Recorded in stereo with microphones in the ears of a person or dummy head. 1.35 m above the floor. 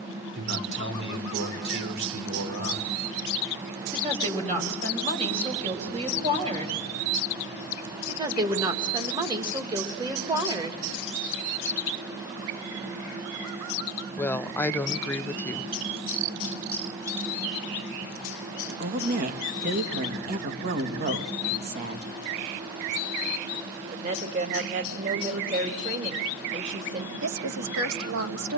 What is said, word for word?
Do not tell me of your tears in your eyes. Because they would not spend money so guiltily acquired. Because they would not spend money so guiltily acquired. Well, I don't agree with you. Old Mary gave her an ever-growing note and said, Venetica had had no military training, and she said this was his first long story.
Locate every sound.
0.3 s a man speaking: 70° right (ahead or behind), 5 m
3.9 s a woman speaking: 35° right (ahead or behind), 5.5 m
8.1 s a woman speaking: 20° right (ahead or behind), 1.8 m
14.2 s a woman speaking: 15° left (ahead or behind), 0.7 m
18.7 s a woman speaking: 45° right (ahead or behind), 1.7 m
23.9 s a woman speaking: 40° right (ahead or behind), 2.5 m
27.2 s a woman speaking: 80° right, 2.0 m